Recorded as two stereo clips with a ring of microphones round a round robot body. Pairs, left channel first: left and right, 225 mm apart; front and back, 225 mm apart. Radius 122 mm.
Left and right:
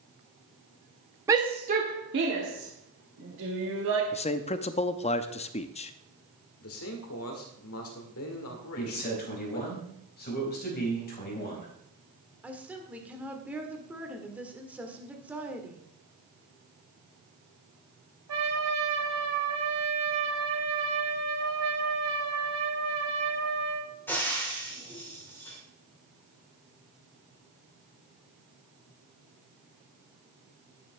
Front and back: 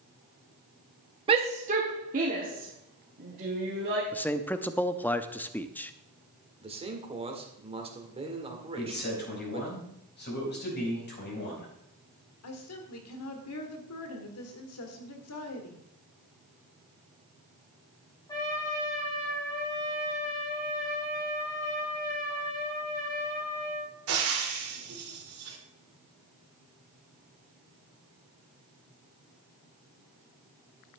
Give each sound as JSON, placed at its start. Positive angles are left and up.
{"t": 1.3, "sound": "a shout", "azimuth_deg": -150, "distance_m": 0.7}
{"t": 4.1, "sound": "a man speaking", "azimuth_deg": 75, "distance_m": 0.6}
{"t": 6.6, "sound": "a man speaking", "azimuth_deg": 115, "distance_m": 1.9}
{"t": 8.8, "sound": "a man speaking", "azimuth_deg": 45, "distance_m": 4.5}
{"t": 12.4, "sound": "a woman speaking", "azimuth_deg": -5, "distance_m": 1.7}
{"t": 18.3, "sound": "a trumpet", "azimuth_deg": -75, "distance_m": 2.5}
{"t": 24.1, "sound": "frying", "azimuth_deg": 170, "distance_m": 2.0}